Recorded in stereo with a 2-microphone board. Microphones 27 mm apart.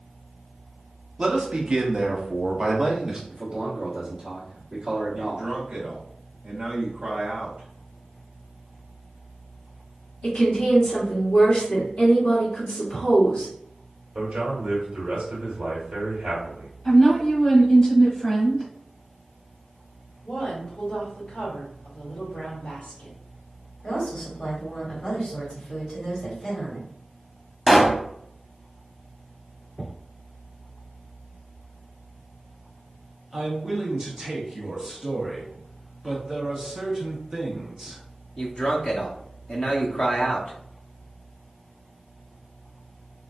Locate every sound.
1.2 s a man speaking: 40° right (ahead or behind), 0.8 m; by 3.2 s 25° right (ahead or behind), 1.5 m
3.3 s a man speaking: 30° right (ahead or behind), 1.3 m
5.1 s a man speaking: 35° right (ahead or behind), 1.5 m
10.2 s a woman speaking: 60° left (ahead or behind), 2.0 m
14.2 s a man speaking: 55° right (ahead or behind), 1.3 m
16.9 s a woman speaking: 35° left (ahead or behind), 1.2 m
20.2 s a woman speaking: 55° left (ahead or behind), 1.9 m
23.8 s a woman speaking: 35° left (ahead or behind), 1.4 m
27.7 s a pop: 15° right (ahead or behind), 0.8 m
33.3 s a man speaking: 30° right (ahead or behind), 1.0 m
38.4 s a man speaking: 50° left (ahead or behind), 0.9 m